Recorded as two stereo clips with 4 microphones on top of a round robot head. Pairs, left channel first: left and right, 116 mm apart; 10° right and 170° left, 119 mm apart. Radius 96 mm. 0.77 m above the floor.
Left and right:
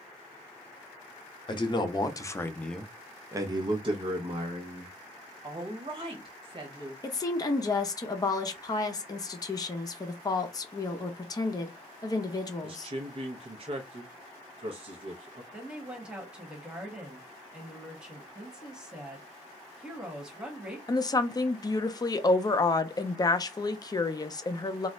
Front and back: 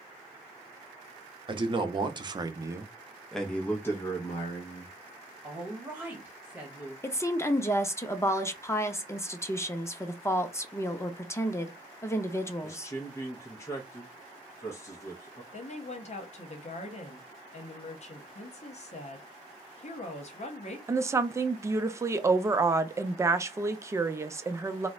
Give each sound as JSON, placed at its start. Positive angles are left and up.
{"t": 1.5, "sound": "a man speaking", "azimuth_deg": 130, "distance_m": 0.9}
{"t": 5.4, "sound": "a woman speaking", "azimuth_deg": -115, "distance_m": 1.5}
{"t": 7.0, "sound": "a woman speaking", "azimuth_deg": 50, "distance_m": 0.6}
{"t": 12.6, "sound": "a man speaking", "azimuth_deg": -70, "distance_m": 0.6}
{"t": 15.5, "sound": "a woman speaking", "azimuth_deg": -10, "distance_m": 1.0}
{"t": 20.9, "sound": "a woman speaking", "azimuth_deg": 120, "distance_m": 0.5}